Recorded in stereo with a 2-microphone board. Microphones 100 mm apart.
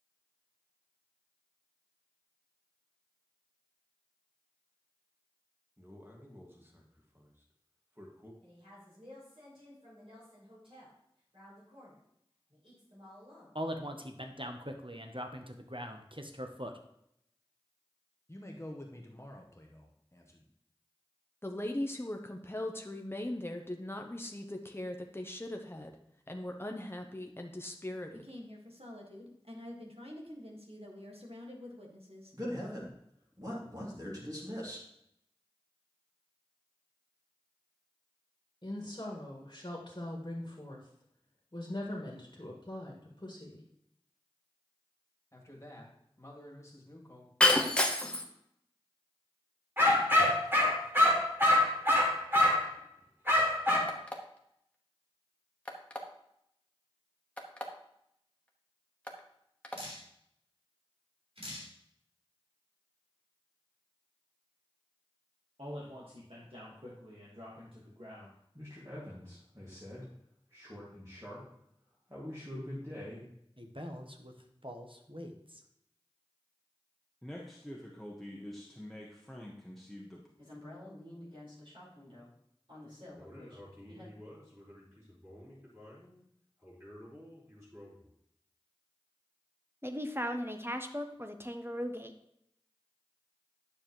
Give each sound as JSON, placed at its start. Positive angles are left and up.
{"t": 5.8, "sound": "a man speaking", "side_deg": -25, "distance_m": 1.8}
{"t": 8.4, "sound": "a woman speaking", "side_deg": -70, "distance_m": 5.5}
{"t": 13.6, "sound": "a man speaking", "side_deg": -60, "distance_m": 0.7}
{"t": 18.3, "sound": "a man speaking", "side_deg": 30, "distance_m": 0.9}
{"t": 21.4, "sound": "a woman speaking", "side_deg": 25, "distance_m": 0.6}
{"t": 28.1, "sound": "a woman speaking", "side_deg": -80, "distance_m": 1.7}
{"t": 32.3, "sound": "a man speaking", "side_deg": -40, "distance_m": 2.5}
{"t": 38.6, "sound": "a woman speaking", "side_deg": 50, "distance_m": 1.6}
{"t": 45.3, "sound": "a man speaking", "side_deg": 30, "distance_m": 2.0}
{"t": 47.4, "sound": "breaking glass", "side_deg": 10, "distance_m": 0.8}
{"t": 49.8, "sound": "a dog barking", "side_deg": -25, "distance_m": 2.0}
{"t": 53.9, "sound": "an alarm clock", "side_deg": 15, "distance_m": 1.0}
{"t": 59.7, "sound": "dripping", "side_deg": -75, "distance_m": 3.0}
{"t": 65.6, "sound": "a man speaking", "side_deg": -70, "distance_m": 1.5}
{"t": 68.5, "sound": "a man speaking", "side_deg": -35, "distance_m": 2.0}
{"t": 73.6, "sound": "a man speaking", "side_deg": -60, "distance_m": 1.0}
{"t": 77.2, "sound": "a man speaking", "side_deg": 5, "distance_m": 1.0}
{"t": 80.4, "sound": "a woman speaking", "side_deg": -60, "distance_m": 4.5}
{"t": 83.1, "sound": "a man speaking", "side_deg": -30, "distance_m": 4.5}
{"t": 89.8, "sound": "a man speaking", "side_deg": -25, "distance_m": 0.7}